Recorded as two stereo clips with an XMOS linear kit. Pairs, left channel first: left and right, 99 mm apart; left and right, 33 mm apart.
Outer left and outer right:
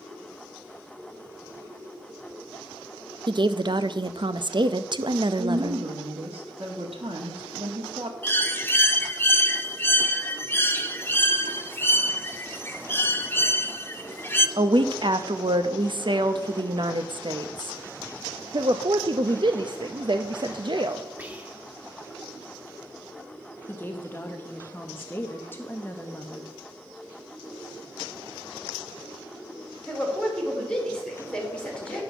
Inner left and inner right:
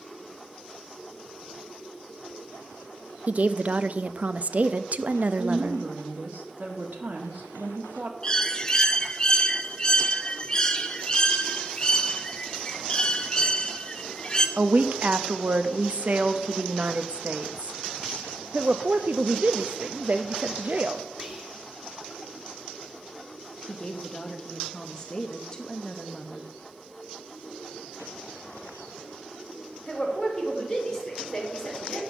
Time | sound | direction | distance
3.3 | a woman speaking | 50° right (ahead or behind) | 0.5 m
5.4 | a woman speaking | 70° right (ahead or behind) | 1.7 m
8.2 | a bird | 25° left (ahead or behind) | 0.8 m
14.6 | a woman speaking | 55° right (ahead or behind) | 0.8 m
18.5 | a woman speaking | 55° right (ahead or behind) | 0.5 m
21.2 | whispering | 15° right (ahead or behind) | 1.4 m
23.7 | a woman speaking | 20° left (ahead or behind) | 0.9 m
29.9 | a woman speaking | 10° left (ahead or behind) | 3.5 m